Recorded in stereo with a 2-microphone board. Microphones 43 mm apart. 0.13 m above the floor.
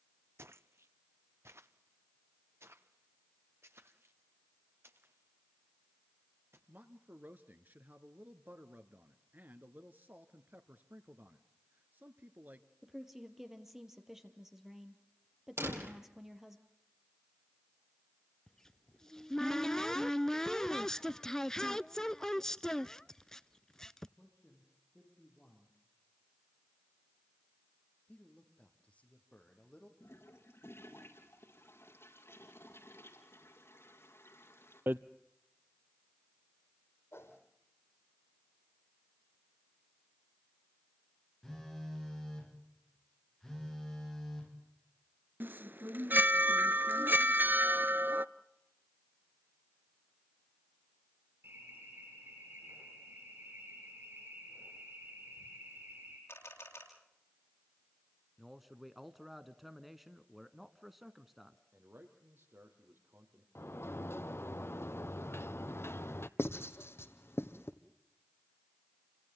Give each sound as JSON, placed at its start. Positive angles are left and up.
{"t": 0.4, "sound": "footsteps", "side_deg": -80, "distance_m": 0.5}
{"t": 6.7, "sound": "a man speaking", "side_deg": -45, "distance_m": 1.7}
{"t": 12.8, "sound": "a woman speaking", "side_deg": -10, "distance_m": 3.5}
{"t": 15.6, "sound": "a door slam", "side_deg": -75, "distance_m": 3.5}
{"t": 18.5, "sound": "a cupboard door", "side_deg": 10, "distance_m": 0.5}
{"t": 24.2, "sound": "a man speaking", "side_deg": 20, "distance_m": 6.5}
{"t": 28.1, "sound": "a man speaking", "side_deg": 25, "distance_m": 4.5}
{"t": 30.0, "sound": "a toilet flushing", "side_deg": 70, "distance_m": 4.5}
{"t": 34.9, "sound": "hammering", "side_deg": -55, "distance_m": 0.9}
{"t": 37.1, "sound": "a whoosh", "side_deg": 75, "distance_m": 4.5}
{"t": 41.4, "sound": "a phone buzzing", "side_deg": 5, "distance_m": 8.0}
{"t": 45.4, "sound": "a chime", "side_deg": -50, "distance_m": 0.7}
{"t": 51.4, "sound": "an alarm", "side_deg": -65, "distance_m": 6.5}
{"t": 56.3, "sound": "a camera shutter", "side_deg": 70, "distance_m": 7.5}
{"t": 58.4, "sound": "a man speaking", "side_deg": -5, "distance_m": 1.0}
{"t": 61.7, "sound": "a man speaking", "side_deg": -65, "distance_m": 5.0}
{"t": 63.5, "sound": "a sliding door", "side_deg": 75, "distance_m": 0.9}
{"t": 66.4, "sound": "writing", "side_deg": 70, "distance_m": 2.0}